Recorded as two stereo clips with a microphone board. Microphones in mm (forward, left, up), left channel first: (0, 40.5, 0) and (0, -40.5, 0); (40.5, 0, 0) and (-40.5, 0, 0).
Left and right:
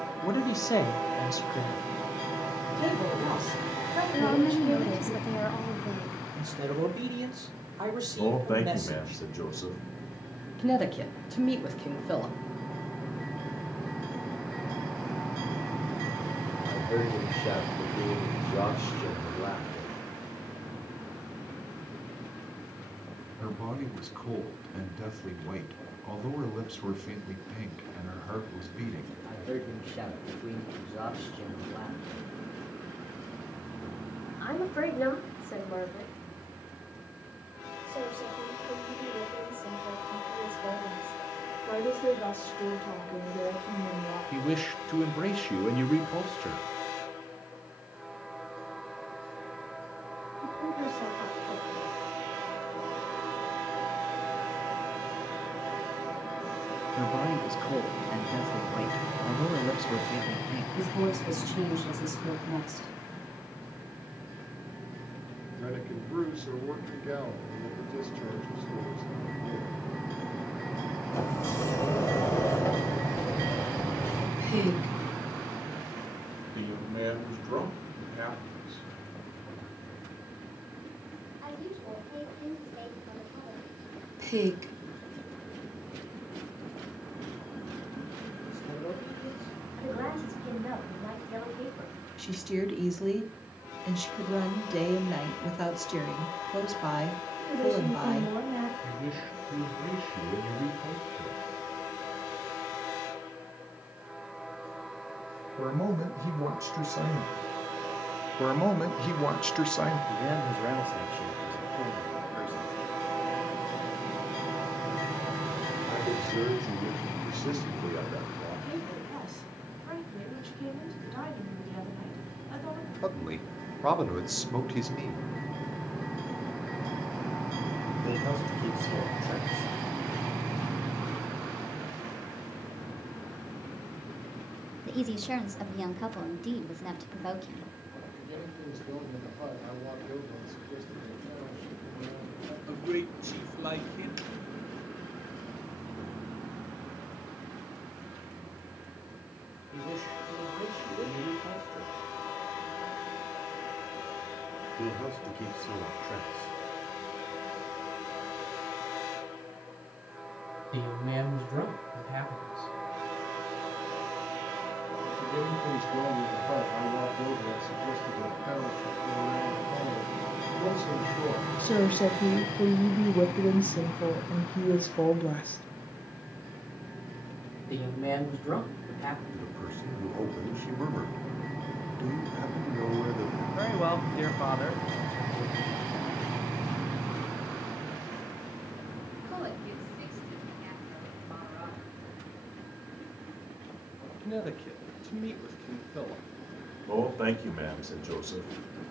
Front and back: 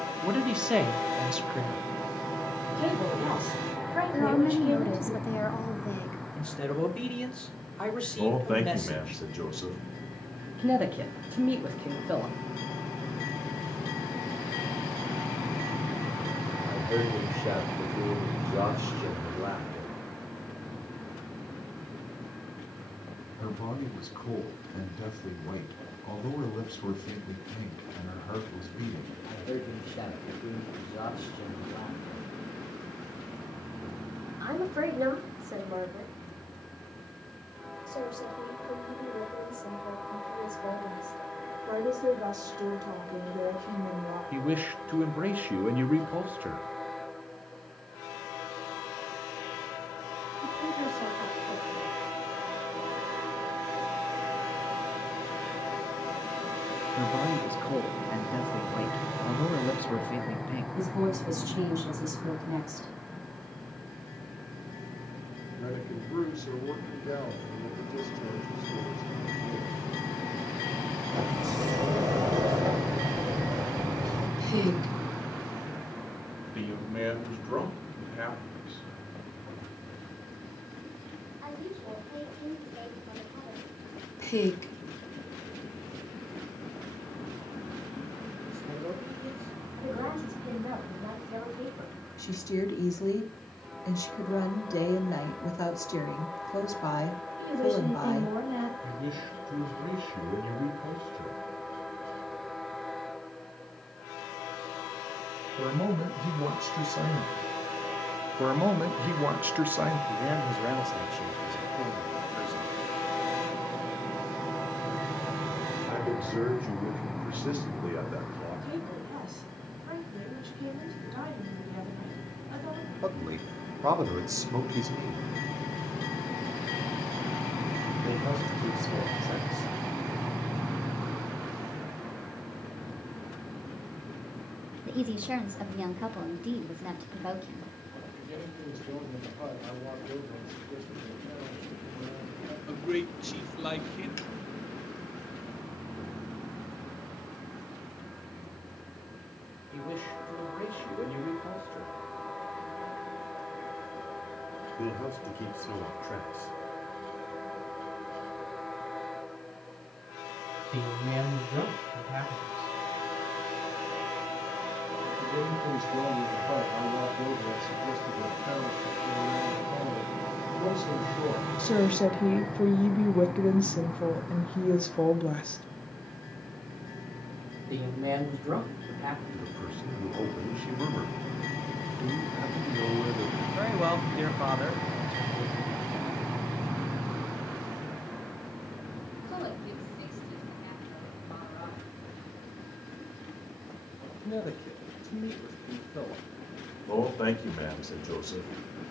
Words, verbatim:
What did he say? asked Prim. Anything else? Help There are many motives, but they are all vague. Instead of obedience, I received oh, a thank message. you, ma'am, said Joseph. Connecticut, to meet with King Philip. I heard him shout between exhaustion and laughter. Her body was cold and deathly white, although her lips were faintly pink and her heart was beating. I heard him shout between exhaustion and laughter. I'm afraid not, said Margaret. So Sophie couldn't be within sight of his bones. Margaret stood thus still talking, directing him walk. He wished to embrace you, and you repulsed her. She pulled herself up quickly. Her body was cold and deathly white, although her lips were faintly pink. His voice was changed as he spoke next. Rennick and Bruce are working gallantly at the discharge of stores on board. Pig. The young man was drunk with happiness. As usual, Pig cleaned his baby from the puddle. Pig. Instead of obedience, her glasses pinned up with nice yellow paper. She steered easily, and she could run day and night without steering, close by, pulling by. More now? He wished to embrace you, and you repulsed her. For a moment, he watched her silently. For a moment, he watched her silently. Then his rattlesnake shape was a formidable personage. I've observed you looking persistently at that clock. Vaguely, yes. Frankly, when she came into the dining room the other night, I thought it... Suddenly, Robin Hood smote his knee. They must keep score of tricks. The easy assurance of the young couple indeed was enough to provoke him. After getting things going in the hut, I walked over and suggested that Farrell should come around and help me. A great chief like him. He wished to embrace you, and you repulsed her. Build house to keep snow off tracks. The young man was drunk with happiness. After getting things going with the hut, I walked over and suggested that Farrell should come around the corner close inshore. Sir, said he, for ye be wicked and sinful, and he is full blessed. The young man was drunk with happiness. To the person who opened, she murmured, Do you happen to know where the... Very well, dear father, answered good William Jack. Cullen gives sixty to the half-mile from Colorado. Connecticut, to meet with King Philip. Oh, thank you, ma'am, said Joseph.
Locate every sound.
0.2 s a man speaking: 105° left, 0.9 m
2.8 s a woman speaking: 115° right, 3 m
4.1 s a woman speaking: 45° left, 0.7 m
6.4 s a man speaking: 75° right, 1.5 m
8.2 s a man speaking: 105° left, 0.9 m
10.6 s a man speaking: 175° left, 0.8 m
16.7 s a man speaking: 145° left, 1.9 m
23.4 s a man speaking: 10° right, 1.8 m
29.2 s a man speaking: 10° right, 1.0 m
34.4 s a woman speaking: 150° left, 1.6 m
37.9 s a woman speaking: 25° right, 1.7 m
41.7 s a woman speaking: 155° left, 1.2 m
44.3 s a man speaking: 165° left, 0.7 m
50.4 s a woman speaking: 130° right, 2.5 m
57.0 s a man speaking: 30° left, 0.5 m
60.8 s a woman speaking: 135° right, 3.5 m
65.6 s a man speaking: 20° right, 1.3 m
71.1 s a sliding door: 145° left, 1.2 m
74.4 s a woman speaking: 150° right, 2.5 m
76.5 s a man speaking: 110° right, 2.5 m
81.4 s a woman speaking: 125° right, 3.5 m
84.2 s a woman speaking: 50° right, 1.1 m
88.4 s a man speaking: 140° left, 1.5 m
89.8 s a woman speaking: 155° right, 4 m
92.2 s a woman speaking: 5° right, 1.1 m
97.4 s a woman speaking: 140° right, 3 m
98.8 s a man speaking: 165° right, 4 m
105.6 s a man speaking: 135° right, 3 m
108.4 s a man speaking: 155° left, 0.6 m
110.1 s a man speaking: 90° right, 0.5 m
115.9 s a man speaking: 115° right, 2.5 m
118.6 s a woman speaking: 170° right, 4.5 m
123.0 s a man speaking: straight behind, 0.9 m
128.0 s a man speaking: 140° right, 2.5 m
134.8 s a woman speaking: straight behind, 0.9 m
138.0 s a man speaking: 110° right, 3 m
142.7 s a man speaking: 90° right, 0.8 m
144.2 s a finger snap: 50° right, 1.1 m
149.7 s a man speaking: 60° right, 1.9 m
154.8 s a man speaking: 35° left, 1.3 m
160.7 s a man speaking: 110° right, 4 m
165.0 s a man speaking: 155° right, 3.5 m
171.6 s a woman speaking: 55° left, 0.6 m
177.7 s a man speaking: 155° left, 1.7 m
179.3 s a man speaking: 125° right, 0.9 m
183.6 s a man speaking: 130° left, 0.7 m
189.2 s a woman speaking: 25° right, 2 m
194.2 s a man speaking: straight ahead, 0.7 m
196.9 s a man speaking: 40° right, 1.8 m